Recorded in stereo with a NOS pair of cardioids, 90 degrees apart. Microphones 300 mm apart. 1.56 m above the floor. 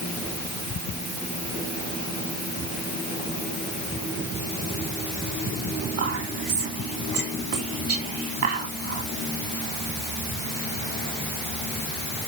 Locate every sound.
6.0 s whispering: 50° right, 2.5 m